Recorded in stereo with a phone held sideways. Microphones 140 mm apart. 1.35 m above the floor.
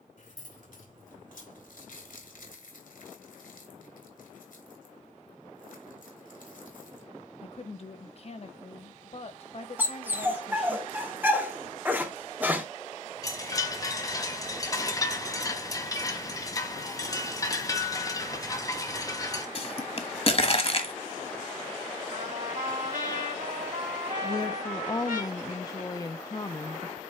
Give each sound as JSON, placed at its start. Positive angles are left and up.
{"t": 0.2, "sound": "keys jangling", "side_deg": 70, "distance_m": 4.0}
{"t": 1.6, "sound": "crumpling", "side_deg": 80, "distance_m": 2.5}
{"t": 7.4, "sound": "a woman speaking", "side_deg": 45, "distance_m": 1.2}
{"t": 9.8, "sound": "a dog barking", "side_deg": -15, "distance_m": 1.3}
{"t": 13.2, "sound": "a chime", "side_deg": 25, "distance_m": 1.4}
{"t": 19.6, "sound": "a pop", "side_deg": 45, "distance_m": 1.3}
{"t": 22.1, "sound": "a trumpet", "side_deg": -65, "distance_m": 3.5}
{"t": 24.2, "sound": "a woman speaking", "side_deg": 25, "distance_m": 0.6}